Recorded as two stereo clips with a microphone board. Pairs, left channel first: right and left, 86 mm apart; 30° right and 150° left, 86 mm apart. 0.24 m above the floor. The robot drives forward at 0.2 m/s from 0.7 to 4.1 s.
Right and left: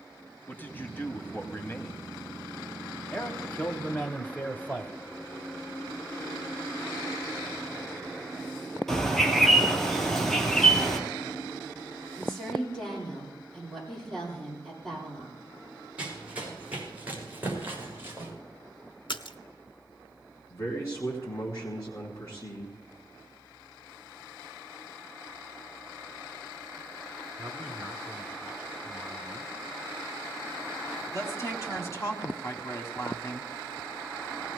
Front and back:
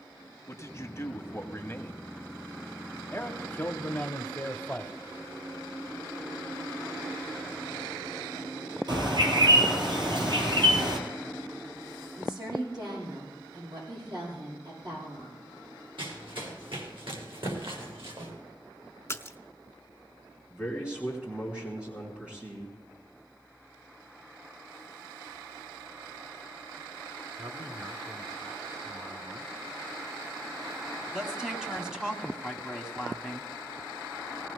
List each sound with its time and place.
0.5 s a man speaking: 45° right, 1.1 m; by 2.0 s 65° right, 1.0 m
3.1 s a man speaking: 45° right, 1.0 m; by 4.9 s 70° right, 0.9 m
8.9 s a bird: 175° right, 2.5 m
12.2 s a woman speaking: 175° right, 9 m
16.0 s running footsteps: 165° left, 6 m; by 18.3 s 150° left, 5 m
19.1 s a splash: 85° right, 0.7 m
20.5 s a man speaking: 135° right, 3 m
27.4 s a man speaking: 165° left, 1.6 m
31.1 s a woman speaking: 130° right, 2 m